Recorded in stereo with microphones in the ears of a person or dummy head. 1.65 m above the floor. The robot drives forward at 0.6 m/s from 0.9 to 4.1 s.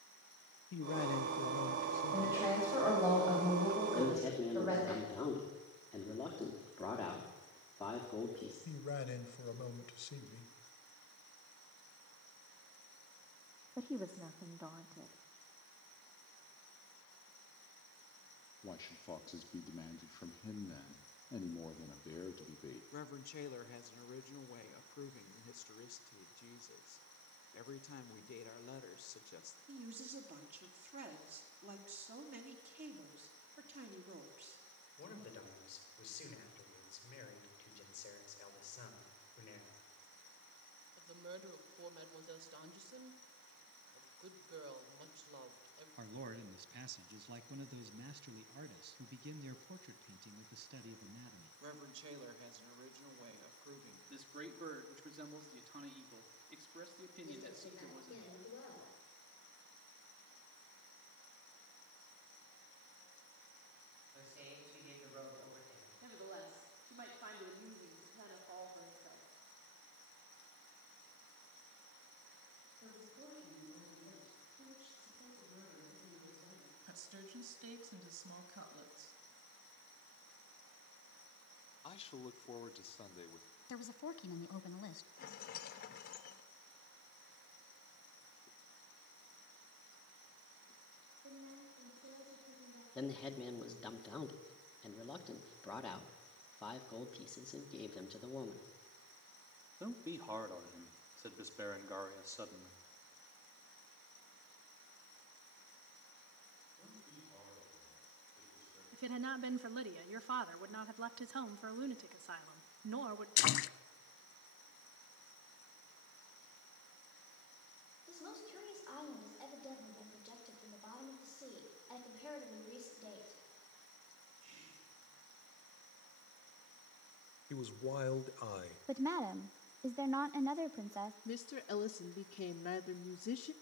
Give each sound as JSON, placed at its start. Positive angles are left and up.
{"t": 0.7, "sound": "a man speaking", "side_deg": 65, "distance_m": 0.9}
{"t": 2.1, "sound": "a woman speaking", "side_deg": -15, "distance_m": 8.5}
{"t": 3.9, "sound": "a man speaking", "side_deg": 10, "distance_m": 2.5}
{"t": 8.7, "sound": "a man speaking", "side_deg": 60, "distance_m": 1.7}
{"t": 13.8, "sound": "a woman speaking", "side_deg": -15, "distance_m": 0.7}
{"t": 18.6, "sound": "a man speaking", "side_deg": 15, "distance_m": 0.9}
{"t": 22.9, "sound": "a woman speaking", "side_deg": 50, "distance_m": 1.0}
{"t": 29.7, "sound": "a woman speaking", "side_deg": -50, "distance_m": 3.5}
{"t": 35.0, "sound": "a man speaking", "side_deg": 40, "distance_m": 5.0}
{"t": 41.0, "sound": "a woman speaking", "side_deg": -80, "distance_m": 2.0}
{"t": 46.0, "sound": "a man speaking", "side_deg": -55, "distance_m": 1.0}
{"t": 51.6, "sound": "a woman speaking", "side_deg": -75, "distance_m": 2.0}
{"t": 54.1, "sound": "a man speaking", "side_deg": -40, "distance_m": 2.0}
{"t": 57.2, "sound": "a woman speaking", "side_deg": 70, "distance_m": 7.0}
{"t": 64.1, "sound": "a man speaking", "side_deg": -45, "distance_m": 8.0}
{"t": 66.0, "sound": "a woman speaking", "side_deg": -60, "distance_m": 3.0}
{"t": 72.8, "sound": "a woman speaking", "side_deg": -45, "distance_m": 7.5}
{"t": 76.8, "sound": "a woman speaking", "side_deg": -80, "distance_m": 3.0}
{"t": 81.8, "sound": "a man speaking", "side_deg": 25, "distance_m": 0.9}
{"t": 83.7, "sound": "a woman speaking", "side_deg": 75, "distance_m": 1.1}
{"t": 85.2, "sound": "a rattle", "side_deg": 50, "distance_m": 1.2}
{"t": 91.2, "sound": "a woman speaking", "side_deg": -85, "distance_m": 4.0}
{"t": 93.0, "sound": "a man speaking", "side_deg": 5, "distance_m": 1.5}
{"t": 99.8, "sound": "a man speaking", "side_deg": -15, "distance_m": 1.4}
{"t": 106.8, "sound": "a man speaking", "side_deg": -10, "distance_m": 7.0}
{"t": 108.9, "sound": "a woman speaking", "side_deg": -70, "distance_m": 0.7}
{"t": 113.4, "sound": "a splash", "side_deg": 70, "distance_m": 0.6}
{"t": 118.1, "sound": "a woman speaking", "side_deg": -10, "distance_m": 6.5}
{"t": 124.4, "sound": "whispering", "side_deg": -85, "distance_m": 3.5}
{"t": 127.5, "sound": "a man speaking", "side_deg": 60, "distance_m": 1.0}
{"t": 128.9, "sound": "a woman speaking", "side_deg": -20, "distance_m": 0.6}
{"t": 131.2, "sound": "a woman speaking", "side_deg": 45, "distance_m": 0.6}